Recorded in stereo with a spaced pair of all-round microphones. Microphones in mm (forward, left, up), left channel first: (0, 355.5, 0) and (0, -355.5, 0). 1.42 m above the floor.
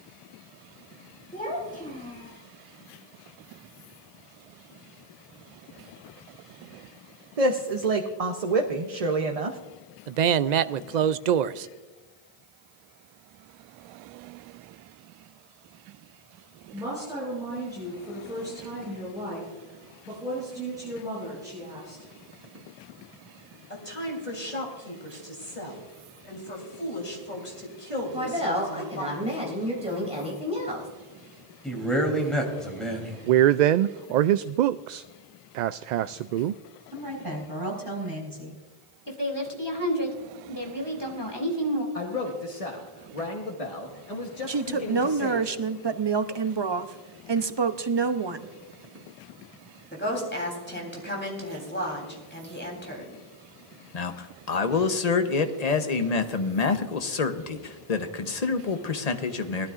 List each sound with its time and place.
1.3 s a child speaking: 10° left (ahead or behind), 1.7 m
7.4 s a woman speaking: 55° right (ahead or behind), 0.9 m
10.1 s a man speaking: 75° right (ahead or behind), 0.6 m
16.7 s a woman speaking: 5° right (ahead or behind), 6 m
23.7 s a woman speaking: 75° left (ahead or behind), 3.5 m
28.1 s a woman speaking: 10° right (ahead or behind), 4 m
31.6 s a man speaking: centre (ahead or behind), 3 m
33.3 s a man speaking: 80° right, 0.5 m
36.9 s a woman speaking: 30° right (ahead or behind), 4 m
39.1 s a woman speaking: 35° left (ahead or behind), 2.5 m
42.0 s a man speaking: 55° left (ahead or behind), 1.3 m
44.5 s a woman speaking: 40° right (ahead or behind), 0.7 m
49.9 s a woman speaking: 15° left (ahead or behind), 3.5 m
53.9 s a man speaking: 65° left (ahead or behind), 1.0 m